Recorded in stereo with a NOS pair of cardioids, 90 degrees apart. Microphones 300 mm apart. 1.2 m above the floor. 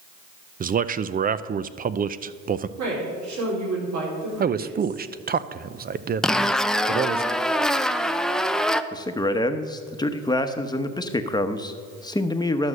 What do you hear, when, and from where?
0.6 s a man speaking: 30° right, 0.5 m
2.8 s a woman speaking: 70° right, 4 m
4.4 s a man speaking: 30° right, 0.6 m
6.2 s a zipper: straight ahead, 0.5 m
8.9 s a man speaking: 15° left, 1.1 m